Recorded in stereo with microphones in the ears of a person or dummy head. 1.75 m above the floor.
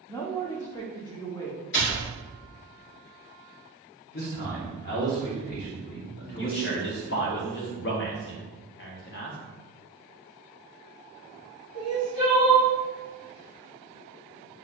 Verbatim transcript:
No one expected you to wait. This time, Alice waited patiently until... You sure this spy wasn't just romancing you? Harrington asked. Please don't!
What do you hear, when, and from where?
0.1 s a man speaking: 15° left (ahead or behind), 0.5 m
1.7 s a splash: 65° left (ahead or behind), 1.7 m
4.1 s a man speaking: 50° left (ahead or behind), 1.0 m
6.4 s a man speaking: 55° left (ahead or behind), 0.8 m
11.8 s crying: 40° left (ahead or behind), 1.1 m